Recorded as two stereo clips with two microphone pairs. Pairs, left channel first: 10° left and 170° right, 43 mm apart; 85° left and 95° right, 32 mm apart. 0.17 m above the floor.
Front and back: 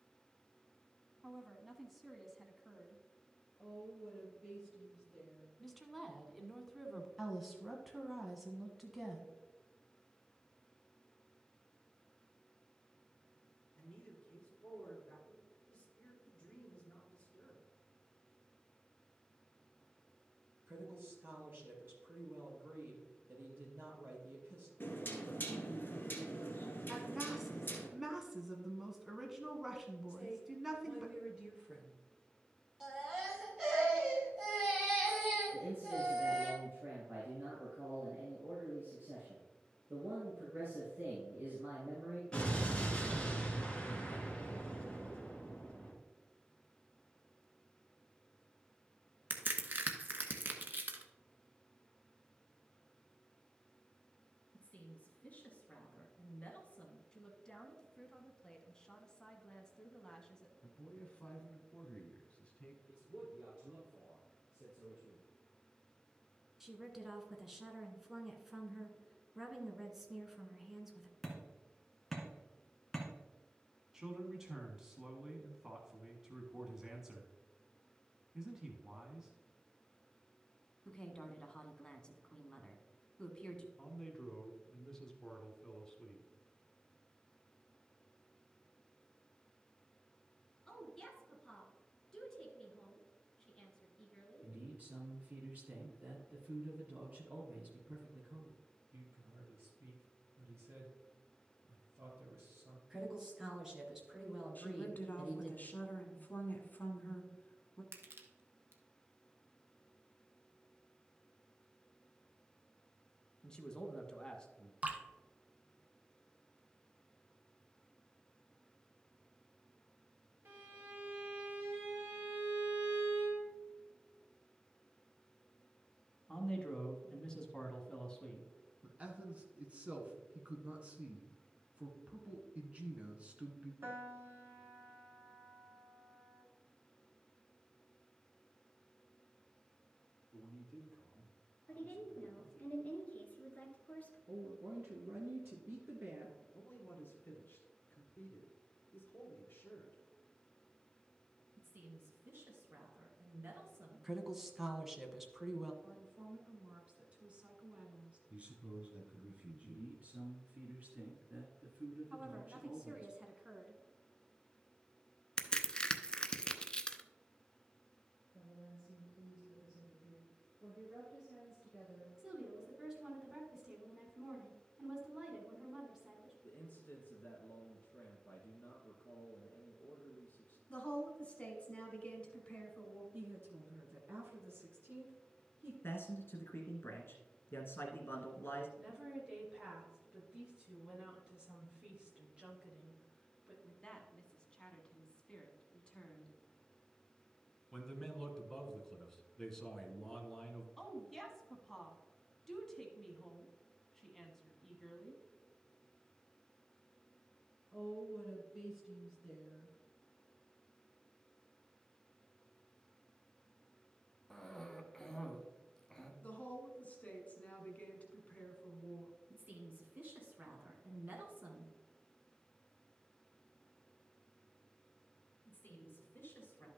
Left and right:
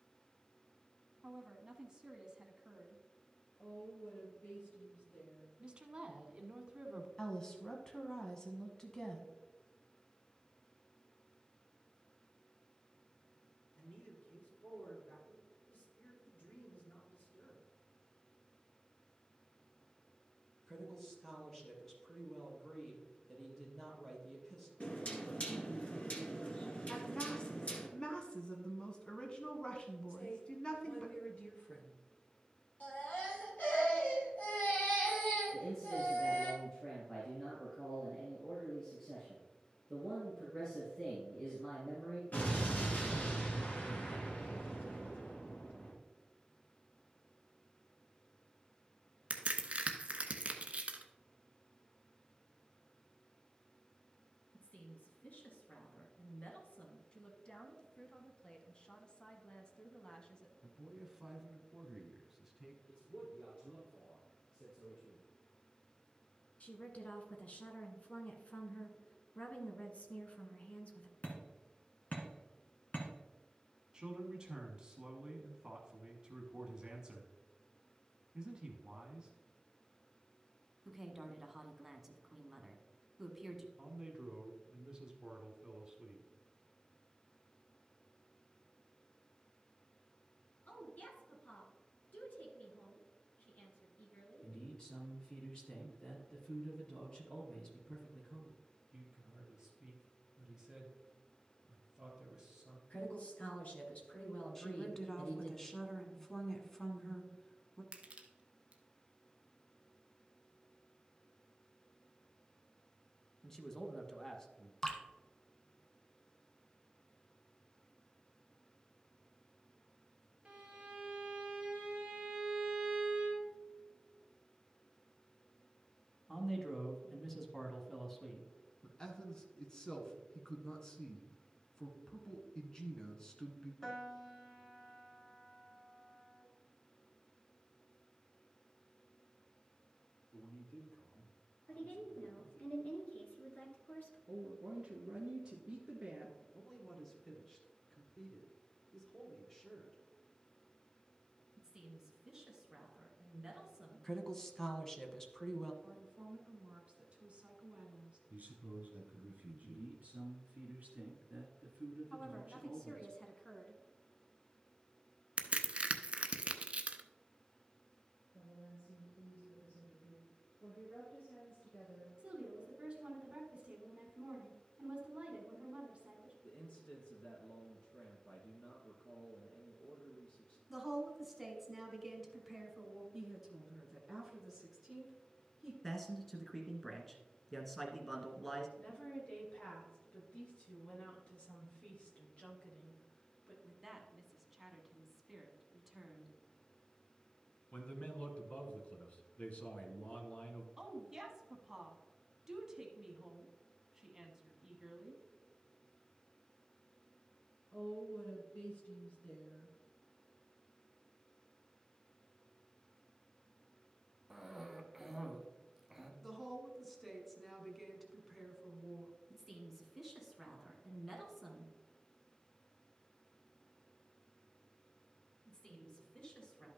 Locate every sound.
1.2 s a woman speaking: 85° right, 1.0 m
3.6 s a woman speaking: 110° left, 4.5 m
5.6 s a woman speaking: 70° right, 1.2 m
7.2 s a woman speaking: 105° left, 1.1 m
13.8 s a man speaking: 80° left, 3 m
20.7 s a woman speaking: 160° left, 3.5 m
24.8 s knocking: 40° left, 1.9 m
26.9 s a woman speaking: 110° left, 1.2 m
30.1 s a woman speaking: 125° left, 4 m
32.8 s a baby crying: 115° left, 4 m
35.5 s a man speaking: 150° left, 4 m
42.3 s an explosion: 75° left, 2.5 m
49.3 s a crack: 140° right, 1.0 m
54.5 s a woman speaking: 60° left, 2 m
57.1 s a woman speaking: 65° left, 1.2 m
60.6 s a man speaking: 25° right, 1.8 m
62.9 s a man speaking: 125° left, 3.5 m
66.6 s a woman speaking: 110° left, 1.5 m
71.2 s hammering: 95° left, 2.0 m
73.9 s a man speaking: 105° right, 1.2 m
80.8 s a woman speaking: 25° right, 1.2 m
83.8 s a man speaking: 55° right, 1.2 m
90.7 s a woman speaking: 90° left, 2.5 m
94.4 s a man speaking: 140° left, 3.5 m
98.9 s a man speaking: 175° right, 3 m
102.9 s a woman speaking: 115° left, 2.5 m
104.5 s a woman speaking: 15° left, 1.4 m
107.9 s crushing: 150° right, 1.0 m
113.4 s a man speaking: 40° left, 1.1 m
114.8 s dripping: 150° left, 1.1 m
120.5 s a violin: 155° right, 2 m
126.3 s a man speaking: 20° left, 1.4 m
128.8 s a man speaking: 140° left, 1.6 m
133.8 s a piano: 155° left, 1.2 m
140.3 s a man speaking: 105° left, 4 m
141.7 s a woman speaking: 60° left, 2.5 m
144.3 s a woman speaking: 165° right, 1.9 m
146.5 s a man speaking: 15° left, 1.9 m
151.6 s a woman speaking: 170° right, 2.5 m
154.0 s a woman speaking: 115° left, 1.0 m
155.8 s a woman speaking: 130° right, 2 m
158.3 s a man speaking: 120° right, 2.5 m
159.6 s a man speaking: 125° right, 3 m
162.1 s a woman speaking: 130° left, 1.4 m
165.4 s a crack: 55° right, 0.6 m
168.3 s a woman speaking: 110° left, 3.5 m
172.2 s a woman speaking: 100° right, 1.5 m
176.4 s a man speaking: 60° left, 2.0 m
180.7 s a woman speaking: 15° right, 1.9 m
183.1 s a woman speaking: 175° left, 1.8 m
185.8 s a man speaking: straight ahead, 2 m
188.8 s a woman speaking: 125° left, 3 m
193.6 s a woman speaking: 15° right, 1.2 m
197.7 s a man speaking: 90° left, 1.5 m
200.8 s a woman speaking: 50° right, 1.1 m
207.7 s a woman speaking: 110° left, 2.5 m
214.3 s a cough: 35° right, 1.2 m
216.2 s a woman speaking: 5° right, 1.8 m
219.3 s a woman speaking: 170° left, 2.5 m
225.4 s a woman speaking: 35° left, 2.5 m